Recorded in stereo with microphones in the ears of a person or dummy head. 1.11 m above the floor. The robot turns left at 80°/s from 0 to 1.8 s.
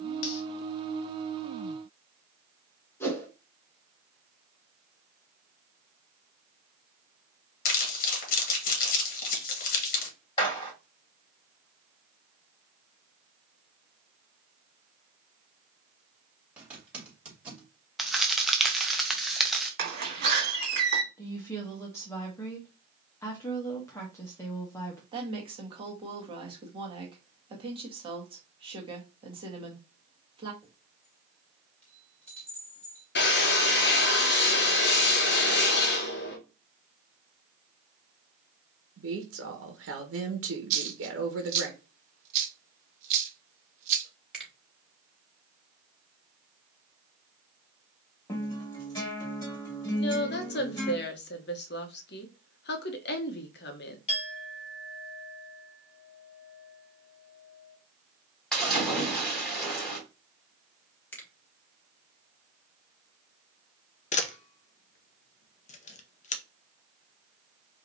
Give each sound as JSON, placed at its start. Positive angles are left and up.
{"t": 0.2, "sound": "cutlery clinking", "side_deg": 70, "distance_m": 0.8}
{"t": 3.0, "sound": "a whoosh", "side_deg": 10, "distance_m": 1.5}
{"t": 7.7, "sound": "crumpling", "side_deg": 45, "distance_m": 1.5}
{"t": 10.4, "sound": "a gunshot", "side_deg": 25, "distance_m": 2.5}
{"t": 16.6, "sound": "a zipper", "side_deg": -15, "distance_m": 2.5}
{"t": 18.0, "sound": "a crack", "side_deg": 0, "distance_m": 0.7}
{"t": 19.8, "sound": "a door slam", "side_deg": -45, "distance_m": 1.9}
{"t": 21.2, "sound": "a woman speaking", "side_deg": 20, "distance_m": 1.0}
{"t": 25.1, "sound": "a woman speaking", "side_deg": -20, "distance_m": 1.4}
{"t": 30.6, "sound": "a chime", "side_deg": 15, "distance_m": 1.9}
{"t": 33.1, "sound": "a drill", "side_deg": 55, "distance_m": 0.9}
{"t": 39.0, "sound": "a woman speaking", "side_deg": -70, "distance_m": 1.2}
{"t": 40.7, "sound": "a dropped coin", "side_deg": -50, "distance_m": 0.8}
{"t": 44.3, "sound": "a finger snap", "side_deg": -10, "distance_m": 2.5}
{"t": 48.3, "sound": "a guitar", "side_deg": 25, "distance_m": 1.8}
{"t": 49.9, "sound": "a woman speaking", "side_deg": 55, "distance_m": 0.8}
{"t": 54.1, "sound": "a clink", "side_deg": 35, "distance_m": 1.8}
{"t": 58.5, "sound": "a splash", "side_deg": -5, "distance_m": 2.5}
{"t": 61.1, "sound": "a finger snap", "side_deg": 10, "distance_m": 1.6}
{"t": 64.1, "sound": "a camera shutter", "side_deg": 35, "distance_m": 0.6}